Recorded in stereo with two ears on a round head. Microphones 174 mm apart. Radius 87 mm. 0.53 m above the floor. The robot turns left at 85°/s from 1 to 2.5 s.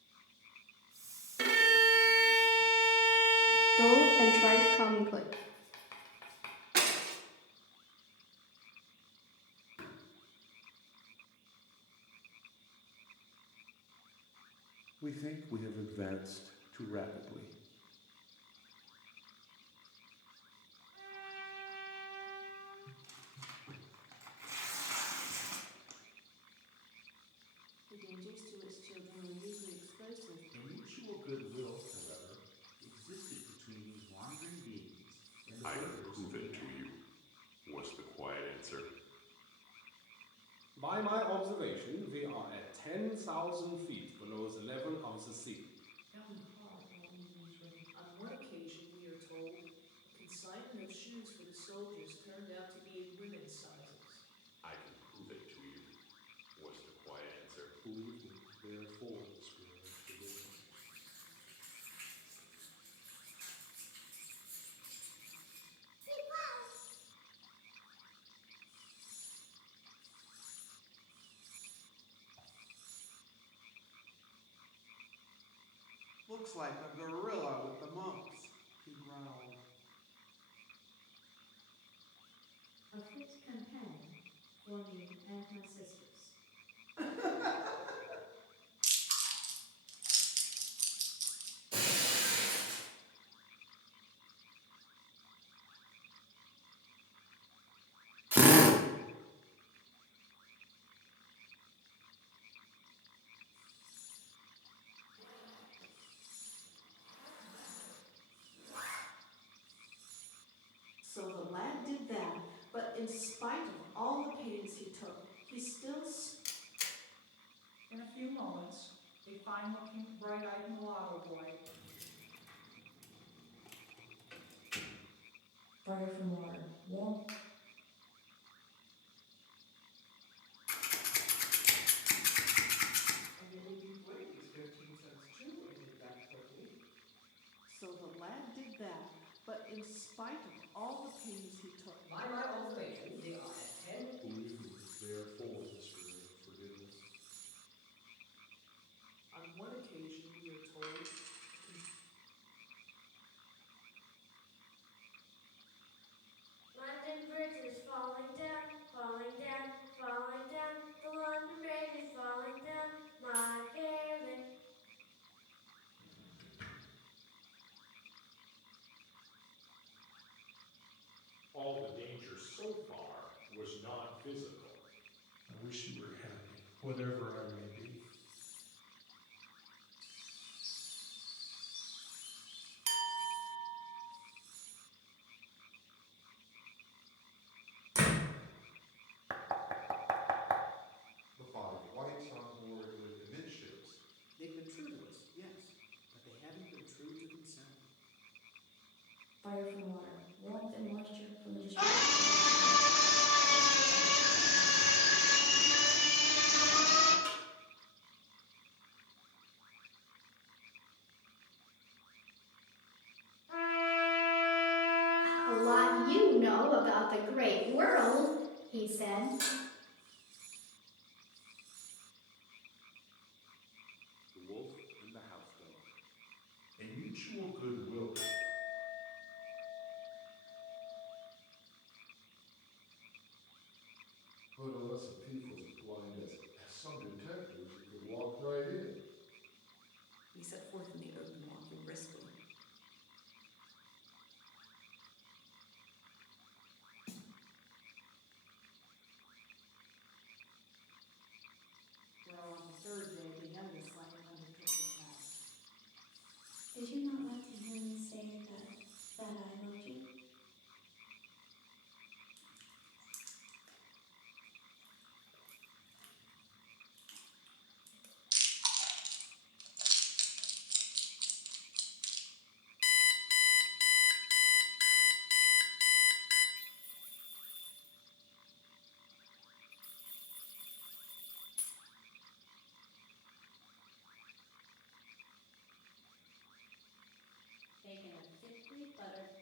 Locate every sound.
1.4 s a violin: 55° right, 0.7 m; by 4.8 s 150° right, 0.7 m
3.8 s a woman speaking: 15° left (ahead or behind), 0.7 m
5.3 s writing: 15° left (ahead or behind), 1.0 m
6.7 s breaking glass: 55° right (ahead or behind), 0.8 m
9.8 s tapping: 60° left (ahead or behind), 3 m
15.0 s a man speaking: 15° left (ahead or behind), 0.6 m
20.9 s a trumpet: 70° right (ahead or behind), 1.9 m
22.9 s tearing paper: 15° right (ahead or behind), 0.8 m
27.9 s a woman speaking: 20° right (ahead or behind), 1.0 m
30.5 s a man speaking: 70° right (ahead or behind), 2.5 m
35.6 s a man speaking: 15° left (ahead or behind), 0.9 m
40.8 s a man speaking: 25° right (ahead or behind), 0.9 m
46.1 s a woman speaking: 70° right (ahead or behind), 2 m
47.9 s a woman speaking: 55° right (ahead or behind), 2 m
54.6 s a man speaking: 5° left (ahead or behind), 1.7 m
57.8 s a man speaking: 30° right (ahead or behind), 0.9 m
59.8 s keys jangling: 55° right (ahead or behind), 2.5 m
66.0 s a child speaking: 75° right (ahead or behind), 0.8 m
72.4 s a whoosh: 15° right (ahead or behind), 0.8 m
76.3 s a woman speaking: centre (ahead or behind), 1.0 m
82.9 s a woman speaking: 55° right (ahead or behind), 3 m
87.0 s laughter: 15° right (ahead or behind), 0.7 m
88.8 s chewing: 45° right (ahead or behind), 1.0 m
91.7 s breaking glass: 30° right (ahead or behind), 1.2 m
98.3 s a drill: 10° right (ahead or behind), 0.8 m
105.2 s a zipper: 10° right (ahead or behind), 2.5 m
111.0 s a woman speaking: 15° left (ahead or behind), 1.6 m
116.5 s a camera shutter: 55° left (ahead or behind), 0.9 m
117.9 s a woman speaking: 65° right (ahead or behind), 1.7 m
121.7 s keys jangling: centre (ahead or behind), 0.7 m
125.8 s a woman speaking: 50° right (ahead or behind), 2.5 m
127.3 s a finger snap: 10° left (ahead or behind), 2.0 m
130.7 s scissors: 55° left (ahead or behind), 0.7 m
133.4 s a woman speaking: 30° left (ahead or behind), 2 m
137.7 s a woman speaking: 5° left (ahead or behind), 0.7 m
142.1 s a man speaking: 60° left (ahead or behind), 2.5 m
144.2 s a man speaking: 20° left (ahead or behind), 1.4 m
149.3 s a woman speaking: 15° right (ahead or behind), 1.5 m
150.8 s a dropped coin: 70° right (ahead or behind), 1.2 m
156.7 s singing: 45° left (ahead or behind), 3 m
163.3 s keys jangling: 35° right (ahead or behind), 1.4 m
166.0 s a drawer: 70° left (ahead or behind), 1.8 m
171.5 s a man speaking: 25° left (ahead or behind), 1.4 m
175.5 s a man speaking: centre (ahead or behind), 2.5 m
180.0 s a bird: 30° left (ahead or behind), 0.8 m
182.9 s a clink: 40° right (ahead or behind), 0.8 m
187.9 s a door slam: 20° right (ahead or behind), 1.5 m
189.3 s knocking: 20° right (ahead or behind), 0.5 m
191.4 s a man speaking: 55° right (ahead or behind), 2.5 m
194.4 s a man speaking: 15° left (ahead or behind), 1.0 m
199.4 s a woman speaking: centre (ahead or behind), 1.9 m
201.8 s a scream: 40° left (ahead or behind), 1.6 m
207.2 s a snare drum: 15° right (ahead or behind), 1.4 m
213.5 s a trumpet: 80° left, 1.9 m
215.2 s a woman speaking: 50° right (ahead or behind), 2 m
219.4 s dishes clattering: 40° right (ahead or behind), 2 m
224.3 s a man speaking: 10° left (ahead or behind), 0.8 m
226.8 s a man speaking: 50° left (ahead or behind), 2.0 m
228.2 s a clink: 80° left, 1.7 m
234.6 s a man speaking: 10° right (ahead or behind), 3.5 m
240.3 s a woman speaking: 50° left (ahead or behind), 1.0 m
247.1 s a snare drum: 35° left (ahead or behind), 0.8 m
252.2 s a woman speaking: 25° right (ahead or behind), 1.4 m
254.7 s a chime: 30° right (ahead or behind), 2.5 m
256.7 s a woman speaking: 30° left (ahead or behind), 1.8 m
262.4 s crushing: 80° right, 1.2 m
268.3 s chewing: 25° right (ahead or behind), 0.6 m
272.8 s an alarm clock: 40° left (ahead or behind), 0.5 m
276.6 s a bell: centre (ahead or behind), 1.6 m
281.6 s keys jangling: 20° left (ahead or behind), 0.5 m
287.8 s a woman speaking: 35° left (ahead or behind), 1.3 m